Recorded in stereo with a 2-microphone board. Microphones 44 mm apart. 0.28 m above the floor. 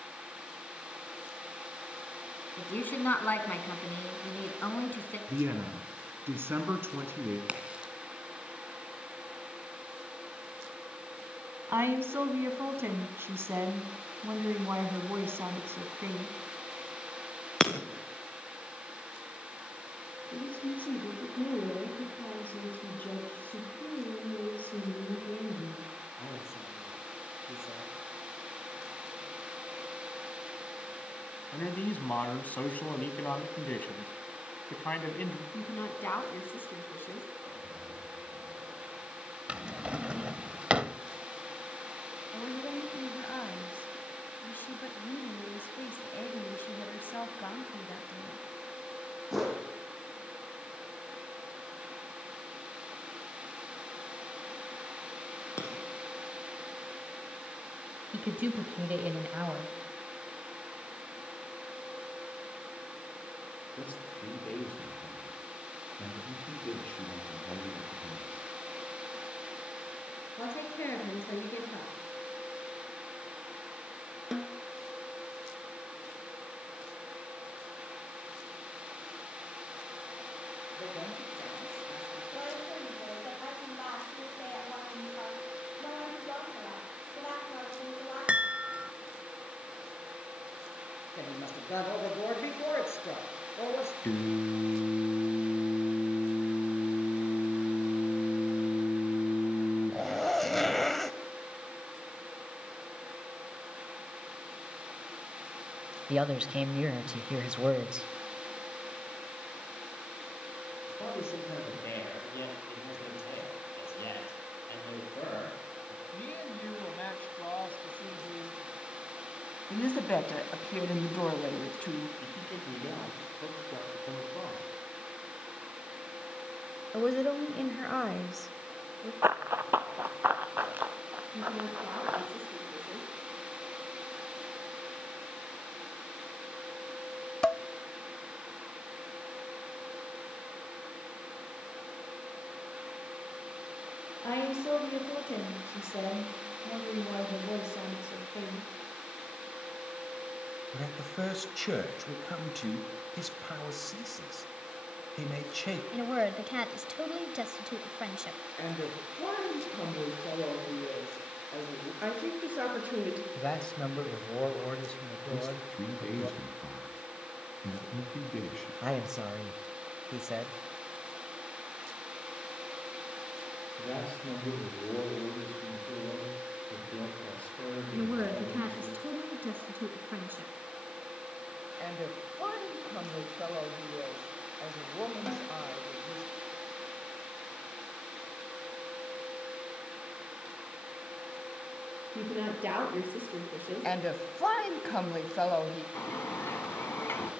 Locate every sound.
2.6 s a woman speaking: 45° left (ahead or behind), 2.5 m
5.3 s a man speaking: 60° right (ahead or behind), 2.5 m
7.5 s a crack: 25° right (ahead or behind), 2.5 m
11.7 s a woman speaking: 60° right (ahead or behind), 2.5 m
17.6 s breaking glass: 15° left (ahead or behind), 4 m
20.3 s a woman speaking: 40° left (ahead or behind), 7 m
26.2 s a man speaking: 75° left (ahead or behind), 7.5 m
31.5 s a man speaking: 40° left (ahead or behind), 2.0 m
35.5 s a woman speaking: 50° left (ahead or behind), 3 m
37.5 s a squeak: 65° right (ahead or behind), 6 m
39.5 s a drawer: 25° right (ahead or behind), 0.5 m
42.3 s a woman speaking: 50° left (ahead or behind), 1.5 m
49.3 s a whoosh: centre (ahead or behind), 6 m
55.6 s breaking glass: 75° left (ahead or behind), 4.5 m
58.1 s a woman speaking: 40° right (ahead or behind), 1.6 m
63.8 s a man speaking: 35° left (ahead or behind), 7.5 m
70.4 s a woman speaking: 55° left (ahead or behind), 6 m
74.3 s a snare drum: 10° right (ahead or behind), 1.3 m
80.8 s a woman speaking: 65° left (ahead or behind), 5.5 m
82.3 s a woman speaking: 25° left (ahead or behind), 9.5 m
88.3 s a chime: 30° right (ahead or behind), 0.8 m
91.2 s a woman speaking: 70° left (ahead or behind), 5 m
94.0 s singing: 55° left (ahead or behind), 2 m
99.9 s a zipper: 5° left (ahead or behind), 0.9 m
106.1 s a man speaking: 20° right (ahead or behind), 0.9 m
110.9 s a man speaking: 65° left (ahead or behind), 8 m
116.1 s a woman speaking: 35° left (ahead or behind), 2 m
119.7 s a woman speaking: 35° left (ahead or behind), 1.3 m
122.2 s a man speaking: 30° left (ahead or behind), 5.5 m
126.9 s a woman speaking: centre (ahead or behind), 0.9 m
129.2 s running footsteps: 70° right (ahead or behind), 1.2 m; by 132.3 s 35° right (ahead or behind), 3 m
131.3 s a woman speaking: 45° right (ahead or behind), 6.5 m
137.4 s dishes clattering: 20° left (ahead or behind), 0.6 m
144.2 s a woman speaking: 70° left (ahead or behind), 7 m
150.7 s a man speaking: centre (ahead or behind), 1.2 m
155.9 s a woman speaking: 20° right (ahead or behind), 1.0 m
158.6 s a woman speaking: 65° left (ahead or behind), 5.5 m
162.0 s a woman speaking: 35° right (ahead or behind), 4.5 m
163.3 s a man speaking: 25° left (ahead or behind), 1.4 m
165.3 s a man speaking: 10° left (ahead or behind), 2.5 m
168.8 s a man speaking: 15° right (ahead or behind), 1.0 m
173.8 s a man speaking: 30° left (ahead or behind), 6.5 m
177.9 s a woman speaking: 50° right (ahead or behind), 3.5 m
181.8 s a woman speaking: 5° left (ahead or behind), 1.5 m
185.3 s a snare drum: 5° left (ahead or behind), 1.6 m
192.2 s a woman speaking: 40° right (ahead or behind), 5.5 m
193.8 s a woman speaking: 15° left (ahead or behind), 1.4 m
195.9 s a bird: 60° left (ahead or behind), 2 m